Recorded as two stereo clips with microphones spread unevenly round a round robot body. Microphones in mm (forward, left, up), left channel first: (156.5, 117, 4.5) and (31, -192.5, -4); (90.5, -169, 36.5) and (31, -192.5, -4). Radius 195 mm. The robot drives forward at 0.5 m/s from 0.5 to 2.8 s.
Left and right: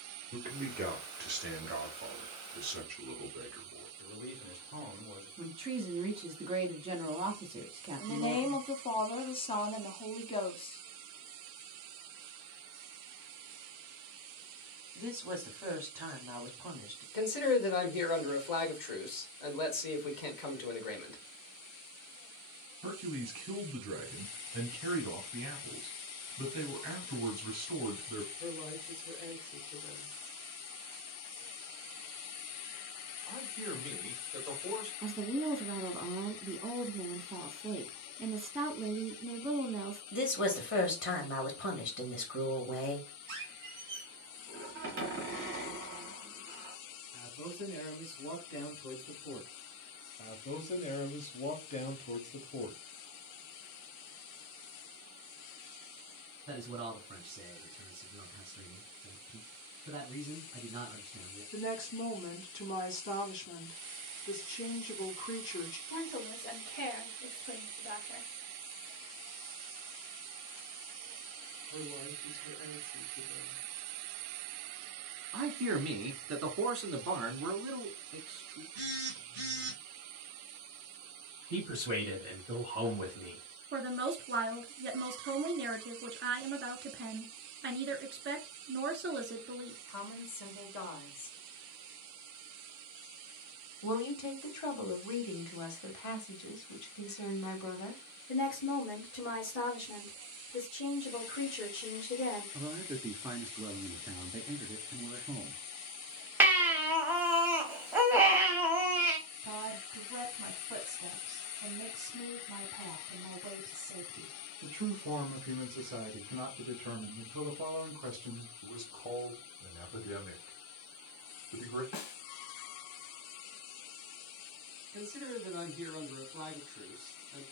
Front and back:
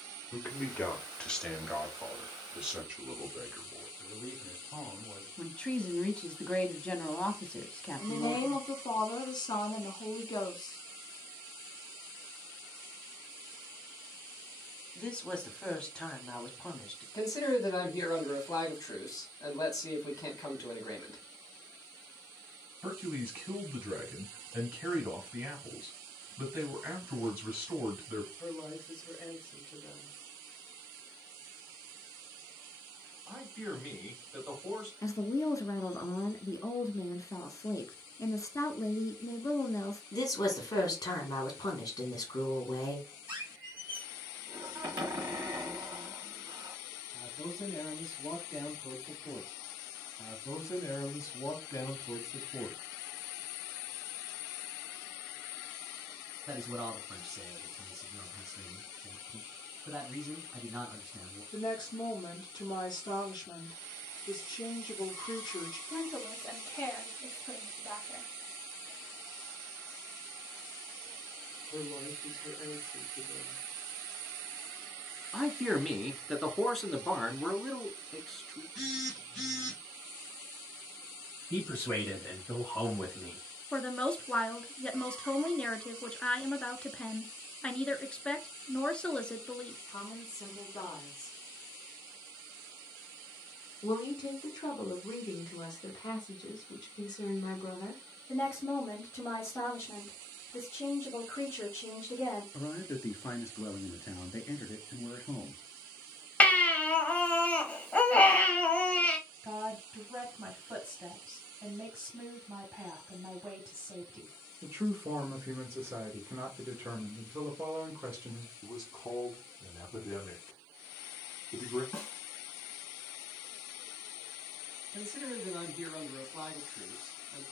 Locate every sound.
0.3 s a man speaking: 70° right, 1.2 m; by 3.9 s 150° right, 1.5 m
4.0 s a man speaking: 115° left, 1.2 m
5.4 s a woman speaking: 140° right, 0.6 m
8.0 s a woman speaking: straight ahead, 0.7 m
14.9 s a woman speaking: 175° left, 1.0 m
17.1 s a man speaking: 65° left, 1.2 m
22.8 s a man speaking: 170° left, 2 m
28.4 s a woman speaking: 140° left, 1.1 m
33.3 s a man speaking: 170° left, 1.6 m
35.0 s a woman speaking: 25° right, 0.7 m
40.1 s a woman speaking: 50° left, 1.2 m
43.3 s a squeak: 175° right, 1.4 m
47.1 s a man speaking: 60° left, 2 m
50.2 s a man speaking: 50° left, 0.6 m
56.5 s a man speaking: straight behind, 2.5 m
61.5 s a woman speaking: 35° left, 1.6 m
65.9 s a woman speaking: 105° left, 1.3 m
71.7 s a woman speaking: 50° left, 1.7 m
75.3 s a man speaking: 120° right, 0.9 m
78.8 s a phone buzzing: 165° left, 1.1 m
81.5 s a man speaking: 115° left, 1.7 m
83.7 s a woman speaking: 105° right, 0.8 m
89.9 s a woman speaking: 50° left, 1.3 m
93.8 s a woman speaking: 35° left, 1.2 m
98.3 s a woman speaking: 100° left, 1.3 m
102.5 s a man speaking: 45° right, 0.8 m
106.4 s a baby crying: straight behind, 0.5 m
109.4 s a woman speaking: 175° left, 2 m
114.6 s a man speaking: 145° right, 1.2 m
118.6 s a man speaking: 65° left, 1.1 m
121.9 s a snare drum: 55° left, 0.7 m
124.9 s a man speaking: 175° right, 2 m